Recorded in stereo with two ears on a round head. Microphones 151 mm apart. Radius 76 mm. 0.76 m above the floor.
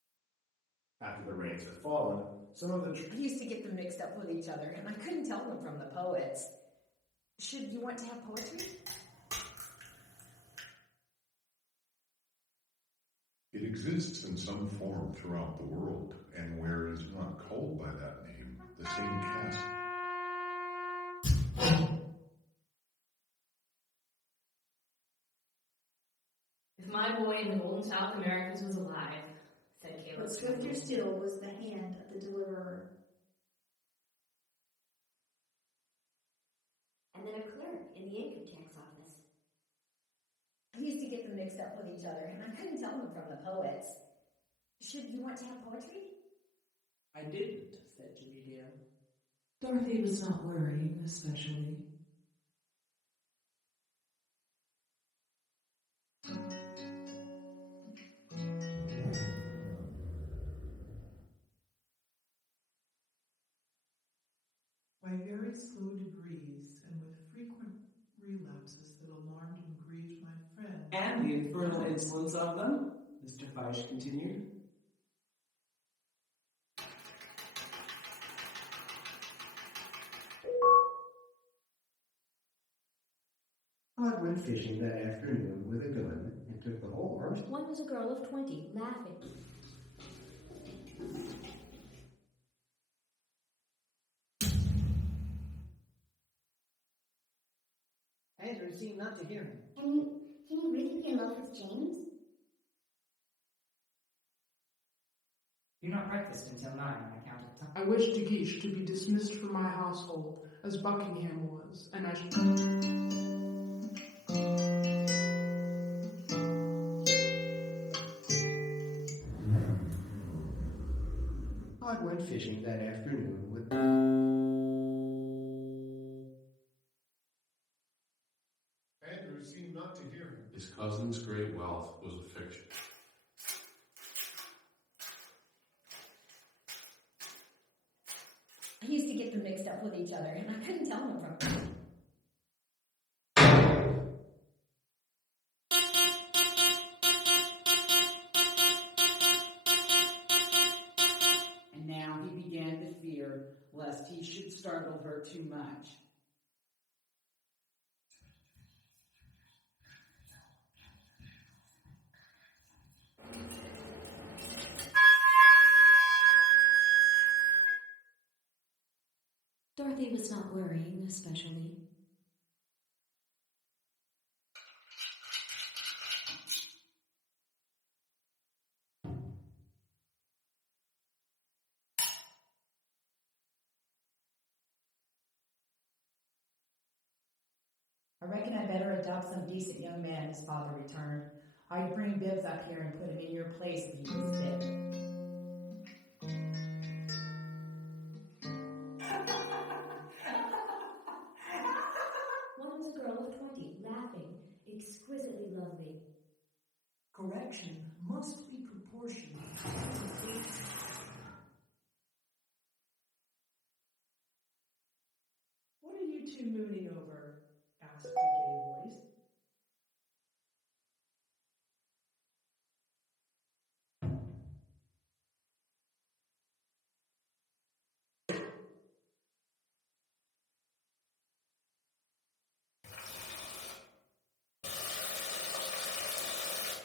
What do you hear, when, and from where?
1.0 s a man speaking: 30° right (ahead or behind), 0.9 m; by 3.0 s 10° left (ahead or behind), 2.5 m
3.1 s a woman speaking: 15° left (ahead or behind), 0.6 m
8.4 s a pop: 20° right (ahead or behind), 0.5 m
13.5 s a man speaking: 70° right (ahead or behind), 1.1 m
18.6 s a trumpet: 5° right (ahead or behind), 1.2 m
21.2 s hammering: 35° left (ahead or behind), 1.7 m
26.8 s a woman speaking: 25° left (ahead or behind), 1.6 m
30.2 s a woman speaking: 55° right (ahead or behind), 1.1 m
37.1 s a woman speaking: 35° right (ahead or behind), 1.1 m
40.7 s a woman speaking: 45° left (ahead or behind), 1.2 m
47.1 s a woman speaking: 50° left (ahead or behind), 1.8 m
49.6 s a woman speaking: 25° right (ahead or behind), 1.1 m
56.2 s a guitar: 55° left (ahead or behind), 1.4 m
58.8 s a zipper: 30° right (ahead or behind), 0.6 m
65.0 s a woman speaking: 45° left (ahead or behind), 1.9 m
70.9 s a woman speaking: 50° left (ahead or behind), 1.8 m
76.8 s typing on a keyboard: 70° right (ahead or behind), 0.8 m
80.4 s an alarm: 5° left (ahead or behind), 1.6 m
84.0 s a man speaking: 15° right (ahead or behind), 1.3 m
87.5 s a woman speaking: 5° left (ahead or behind), 0.5 m
89.2 s footsteps: 35° left (ahead or behind), 1.9 m; by 92.0 s 5° left (ahead or behind), 0.9 m
94.4 s a thud: 50° right (ahead or behind), 0.9 m
98.4 s a man speaking: 25° right (ahead or behind), 0.8 m
99.8 s a woman speaking: 60° right (ahead or behind), 1.3 m
105.8 s a man speaking: 40° right (ahead or behind), 1.2 m
107.8 s a woman speaking: 25° left (ahead or behind), 0.5 m
112.3 s a guitar: 20° left (ahead or behind), 0.6 m
119.2 s a zipper: 5° left (ahead or behind), 1.1 m
121.8 s a man speaking: 30° left (ahead or behind), 0.6 m
123.7 s a guitar: 30° left (ahead or behind), 0.6 m
129.0 s a man speaking: centre (ahead or behind), 1.8 m
130.5 s a man speaking: 5° right (ahead or behind), 1.6 m
132.7 s scissors: 60° right (ahead or behind), 0.7 m
138.8 s a woman speaking: 35° right (ahead or behind), 0.6 m
141.4 s a door slam: 70° right (ahead or behind), 0.9 m
143.4 s a door slam: 5° left (ahead or behind), 0.6 m
145.7 s an alarm: 30° right (ahead or behind), 0.7 m
151.7 s a woman speaking: 20° left (ahead or behind), 1.9 m
158.1 s whispering: 55° right (ahead or behind), 1.4 m
163.2 s a dropped coin: 15° right (ahead or behind), 0.6 m
164.9 s a flute: centre (ahead or behind), 1.1 m
169.8 s a woman speaking: 35° left (ahead or behind), 0.5 m
174.6 s breathing: 20° right (ahead or behind), 1.2 m
179.0 s a cupboard door: 30° right (ahead or behind), 0.6 m
182.0 s breaking glass: 55° left (ahead or behind), 1.5 m
188.2 s a woman speaking: 20° right (ahead or behind), 0.6 m
194.0 s a guitar: 10° left (ahead or behind), 0.5 m
199.0 s laughter: 45° right (ahead or behind), 1.6 m
202.6 s a woman speaking: 45° right (ahead or behind), 1.2 m
207.1 s a man speaking: 20° right (ahead or behind), 1.0 m
209.3 s keys jangling: 25° right (ahead or behind), 1.2 m
215.8 s a woman speaking: 25° right (ahead or behind), 1.0 m
218.0 s a ringtone: 30° right (ahead or behind), 0.5 m
224.0 s a cupboard door: 10° right (ahead or behind), 0.6 m
228.3 s a snare drum: 35° right (ahead or behind), 0.6 m
232.8 s a running tap: 50° left (ahead or behind), 0.7 m